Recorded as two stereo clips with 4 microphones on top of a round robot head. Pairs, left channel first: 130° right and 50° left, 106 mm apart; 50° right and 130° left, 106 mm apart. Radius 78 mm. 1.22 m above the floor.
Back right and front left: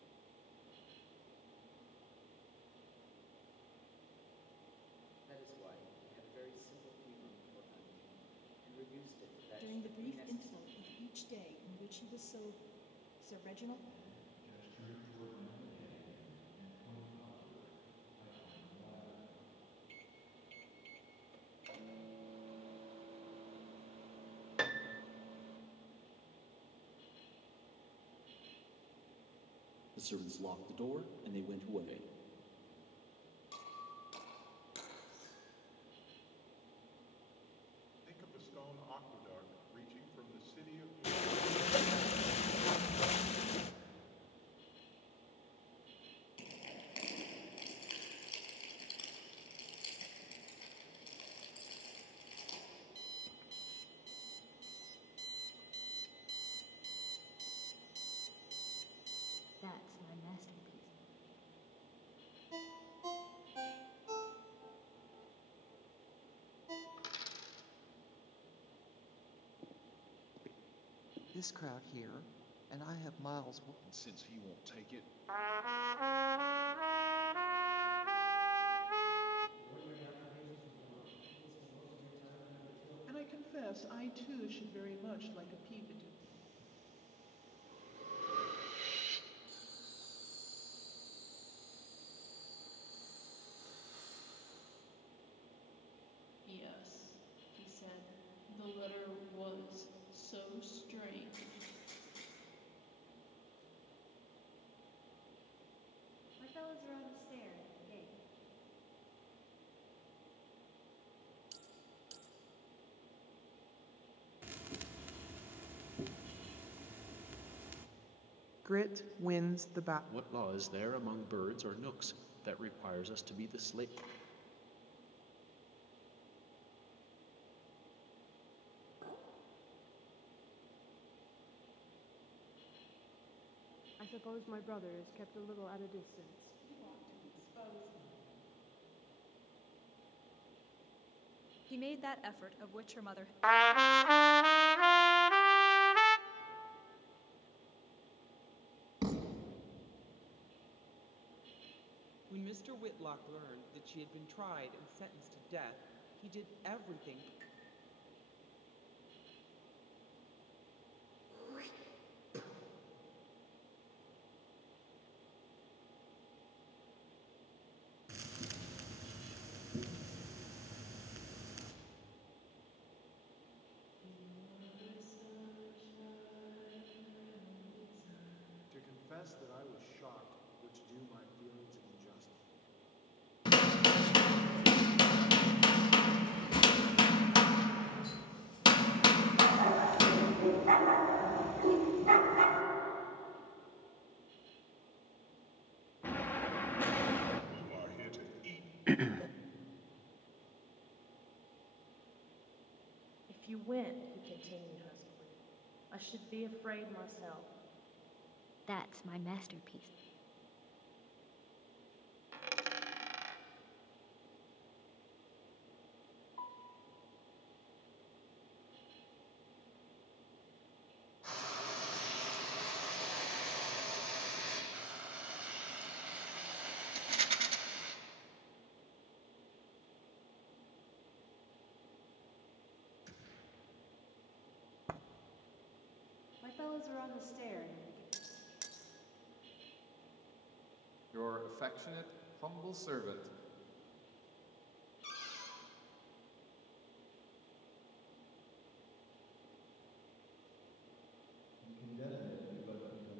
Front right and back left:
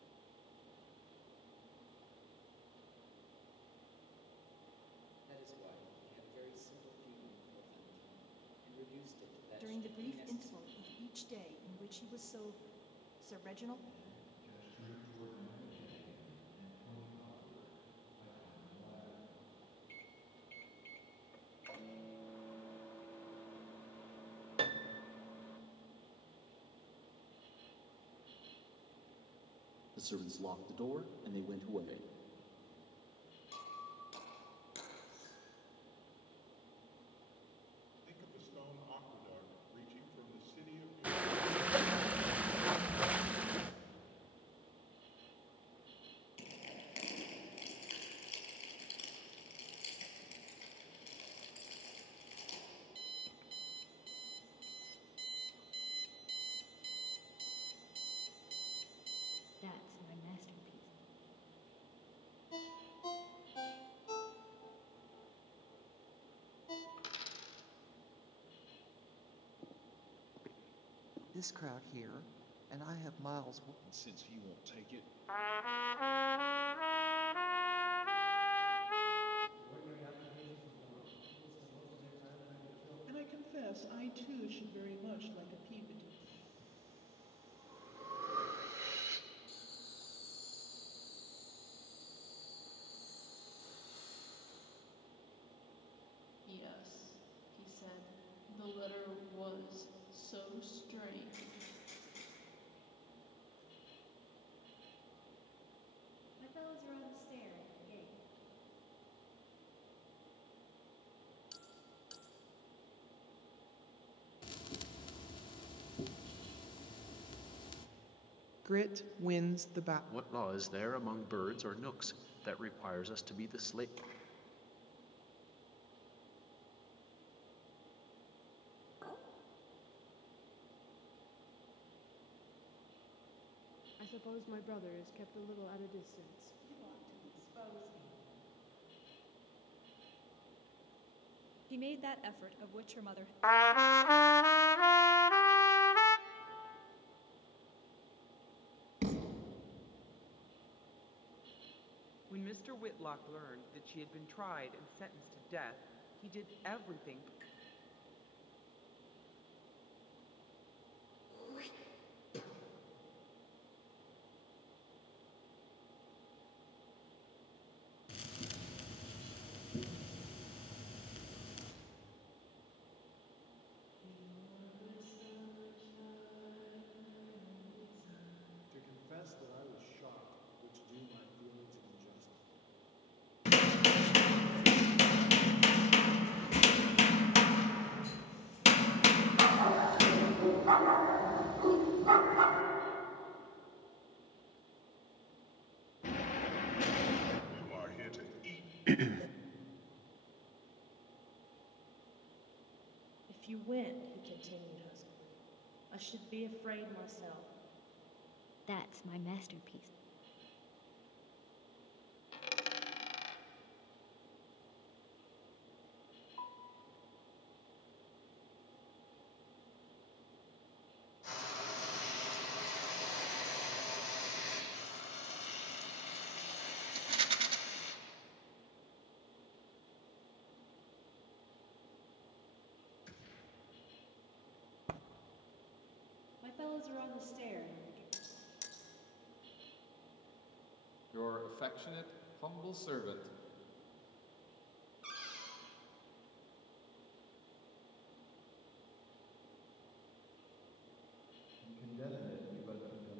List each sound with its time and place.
5.3 s a man speaking: 155° left, 3.5 m
9.6 s a woman speaking: 140° right, 2 m
13.9 s a man speaking: 85° right, 7 m
19.9 s a microwave: 20° left, 2 m
24.6 s a piano: 135° left, 0.9 m
30.0 s a man speaking: 80° left, 2.0 m
33.5 s breaking glass: 90° right, 8.5 m
38.0 s a man speaking: 145° left, 3.5 m
41.0 s breathing: 155° right, 0.9 m
46.4 s crushing: 85° right, 5.5 m
53.0 s an alarm clock: 100° left, 0.8 m
59.6 s a woman speaking: 70° right, 2 m
62.5 s a ringtone: 5° right, 1.1 m
67.0 s a dropped coin: 90° right, 1.0 m
69.6 s footsteps: 5° right, 1.5 m; by 71.2 s 35° left, 3 m
71.3 s a woman speaking: 175° right, 0.8 m
73.8 s a man speaking: 145° left, 1.5 m
75.3 s a trumpet: 10° left, 0.6 m
79.6 s a man speaking: 130° right, 6 m
83.1 s a woman speaking: 145° left, 3 m
86.2 s breathing: 60° left, 1.5 m
89.5 s laughter: 20° right, 3 m
96.5 s a woman speaking: 100° right, 3 m
101.3 s a gunshot: 80° right, 9.5 m
106.4 s a woman speaking: 50° right, 3.5 m
111.5 s a bell: 30° left, 4.5 m
114.4 s a thud: 15° right, 0.9 m
118.7 s a woman speaking: 120° left, 0.7 m
120.1 s a man speaking: 30° left, 1.1 m
124.0 s tapping: 170° left, 7.5 m
129.0 s a clink: 35° left, 2.5 m
134.0 s a woman speaking: 55° right, 0.7 m
136.6 s a woman speaking: 170° right, 6 m
141.7 s a woman speaking: 140° left, 0.8 m
143.4 s a trumpet: 35° right, 0.6 m
149.0 s a thud: 110° left, 2.5 m
152.3 s a woman speaking: 25° left, 1.0 m
157.4 s tapping: 10° right, 6 m
161.3 s throat clearing: 15° right, 5 m
168.1 s a thud: 10° right, 4 m
173.7 s singing: 95° right, 6.5 m
178.7 s a man speaking: 140° left, 2.5 m
183.4 s hammering: 80° right, 1.3 m
189.4 s a dog barking: 80° left, 2.5 m
196.0 s an explosion: 55° right, 1.6 m
197.5 s a man speaking: 30° left, 3.5 m
198.9 s throat clearing: 130° left, 0.6 m
203.3 s a woman speaking: 125° left, 2 m
208.7 s a woman speaking: 45° right, 0.6 m
212.3 s a dropped coin: 15° right, 0.9 m
216.4 s a piano: 95° right, 1.6 m
221.2 s frying: 50° right, 10 m
224.7 s frying: 25° right, 3.5 m
226.9 s a rattle: 90° left, 1.0 m
233.1 s a gunshot: 5° right, 7.5 m
234.9 s writing: 120° left, 0.7 m
236.4 s a woman speaking: 160° left, 2.5 m
238.1 s a bell: 30° right, 5 m
241.1 s a man speaking: 5° right, 1.5 m
245.0 s a cupboard door: 150° right, 6.5 m
251.6 s a man speaking: 130° right, 5.5 m